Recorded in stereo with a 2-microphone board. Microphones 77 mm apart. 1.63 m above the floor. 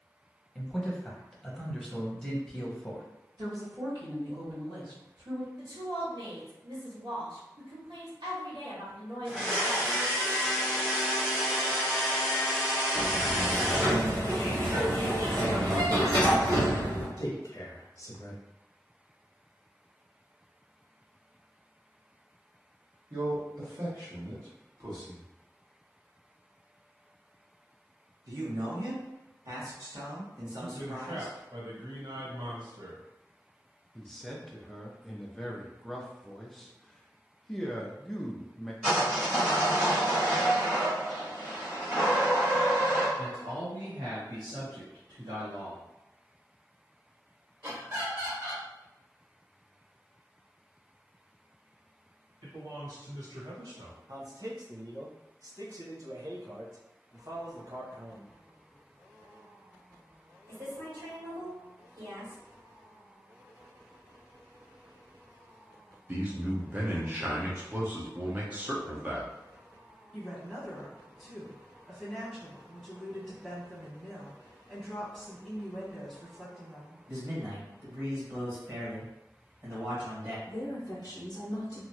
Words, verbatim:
In point of fact, a thunderstorm did peal forth. There was a forking in the open list through the two old maids, Missus Walsh, who complains every day about the noise of the bed. Take care, Sigrid. You're affectionate, Pussy. Do you know him? Asked Tom in some surprise. He's been trapped by the green-eyed monster. He said to her in a very gruff voice, "Here, you may..." Let all we have be subject to thy law. It belongs to Mister Heatherstone. Hans takes the needle, sticks it into a hay cart, and follows the cart home. Is this my train, Noble? He asked. These new Ben-and-Shine explosives will make certain of that. He read another article, too, a financial one, which alluded to Bentham and Mill, and dropped some innuendos reflecting on them. It is midnight, the breeze blows fairly, and the watch on deck. Their affections are not to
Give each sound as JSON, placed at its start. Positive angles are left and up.
{"t": 0.6, "sound": "a man speaking", "side_deg": 5, "distance_m": 0.9}
{"t": 3.4, "sound": "a woman speaking", "side_deg": -70, "distance_m": 1.9}
{"t": 5.6, "sound": "a woman speaking", "side_deg": -80, "distance_m": 1.7}
{"t": 9.3, "sound": "a blender", "side_deg": -10, "distance_m": 1.0}
{"t": 12.9, "sound": "a sliding door", "side_deg": -50, "distance_m": 1.6}
{"t": 17.2, "sound": "a man speaking", "side_deg": 45, "distance_m": 0.7}
{"t": 23.1, "sound": "a man speaking", "side_deg": -50, "distance_m": 1.3}
{"t": 28.3, "sound": "a man speaking", "side_deg": -50, "distance_m": 1.2}
{"t": 30.6, "sound": "a man speaking", "side_deg": -70, "distance_m": 1.3}
{"t": 34.0, "sound": "a man speaking", "side_deg": 5, "distance_m": 0.6}
{"t": 38.8, "sound": "sawing", "side_deg": -35, "distance_m": 1.9}
{"t": 43.2, "sound": "a man speaking", "side_deg": -75, "distance_m": 1.3}
{"t": 47.6, "sound": "laughter", "side_deg": -35, "distance_m": 1.6}
{"t": 52.4, "sound": "a man speaking", "side_deg": -65, "distance_m": 1.2}
{"t": 54.1, "sound": "a man speaking", "side_deg": -50, "distance_m": 0.7}
{"t": 60.5, "sound": "a woman speaking", "side_deg": -75, "distance_m": 1.8}
{"t": 66.1, "sound": "a man speaking", "side_deg": -20, "distance_m": 0.6}
{"t": 70.1, "sound": "a woman speaking", "side_deg": 0, "distance_m": 1.3}
{"t": 77.1, "sound": "a man speaking", "side_deg": -35, "distance_m": 1.7}
{"t": 80.5, "sound": "a woman speaking", "side_deg": 55, "distance_m": 0.9}